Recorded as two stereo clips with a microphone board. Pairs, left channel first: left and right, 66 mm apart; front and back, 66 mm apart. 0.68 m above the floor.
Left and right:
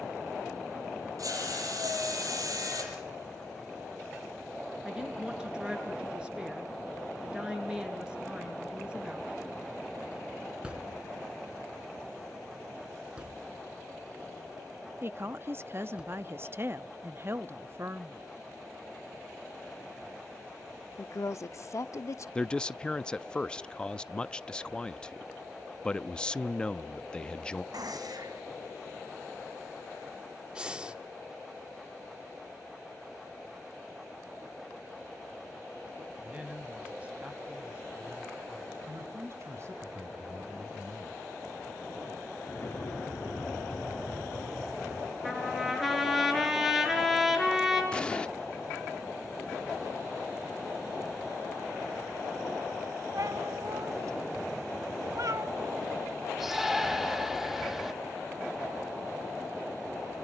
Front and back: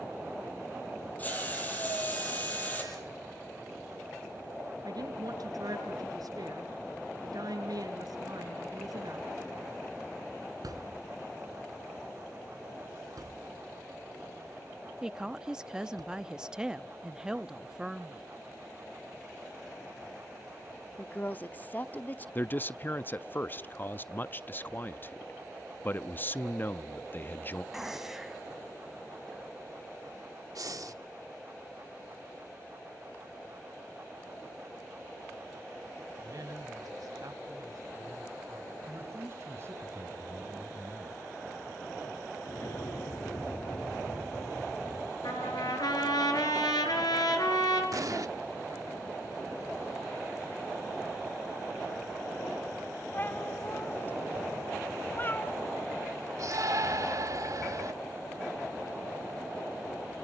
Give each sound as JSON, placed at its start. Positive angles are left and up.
{"t": 1.2, "sound": "a drill", "azimuth_deg": -65, "distance_m": 7.5}
{"t": 4.8, "sound": "a woman speaking", "azimuth_deg": -165, "distance_m": 8.5}
{"t": 10.6, "sound": "a thud", "azimuth_deg": -165, "distance_m": 4.0}
{"t": 15.0, "sound": "a woman speaking", "azimuth_deg": -105, "distance_m": 0.6}
{"t": 21.0, "sound": "a woman speaking", "azimuth_deg": 60, "distance_m": 1.1}
{"t": 22.4, "sound": "a man speaking", "azimuth_deg": 25, "distance_m": 0.5}
{"t": 27.7, "sound": "a gunshot", "azimuth_deg": -95, "distance_m": 3.0}
{"t": 30.6, "sound": "breathing", "azimuth_deg": -165, "distance_m": 1.1}
{"t": 36.2, "sound": "a man speaking", "azimuth_deg": -160, "distance_m": 5.0}
{"t": 38.9, "sound": "a man speaking", "azimuth_deg": -130, "distance_m": 3.0}
{"t": 42.4, "sound": "an explosion", "azimuth_deg": 35, "distance_m": 5.0}
{"t": 45.2, "sound": "a trumpet", "azimuth_deg": 0, "distance_m": 5.5}
{"t": 47.9, "sound": "an explosion", "azimuth_deg": 165, "distance_m": 1.0}
{"t": 53.1, "sound": "a cat meowing", "azimuth_deg": -60, "distance_m": 1.2}
{"t": 56.4, "sound": "a shout", "azimuth_deg": -175, "distance_m": 2.0}